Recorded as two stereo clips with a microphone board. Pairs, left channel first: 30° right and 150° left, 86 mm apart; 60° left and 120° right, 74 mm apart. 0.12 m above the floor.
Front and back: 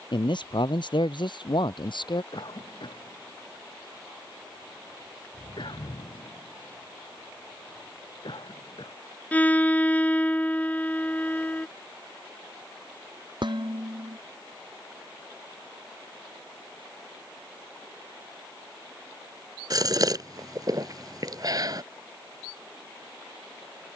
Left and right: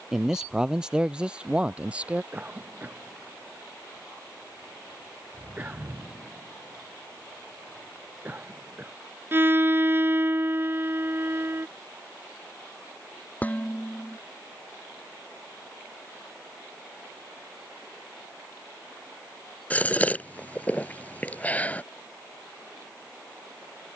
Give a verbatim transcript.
In this province there exists want and scarce.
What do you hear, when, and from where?
0.1 s a man speaking: 35° right; by 2.2 s 50° right
2.3 s a cough: 55° right
9.3 s a violin: 90° right
13.4 s dishes clattering: 130° left
19.7 s a gasp: 125° left